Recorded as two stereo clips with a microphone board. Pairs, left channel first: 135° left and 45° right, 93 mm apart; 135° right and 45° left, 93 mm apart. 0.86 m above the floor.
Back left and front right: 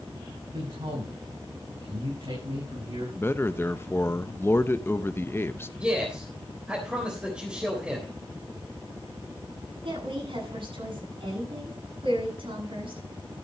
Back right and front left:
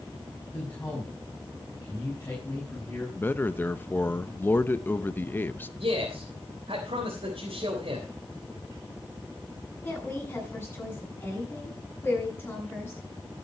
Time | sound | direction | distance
0.5 | a man speaking | 65° right | 6 m
3.1 | a man speaking | 175° left | 0.7 m
5.8 | a man speaking | 35° left | 3.5 m
9.8 | a woman speaking | 65° right | 8 m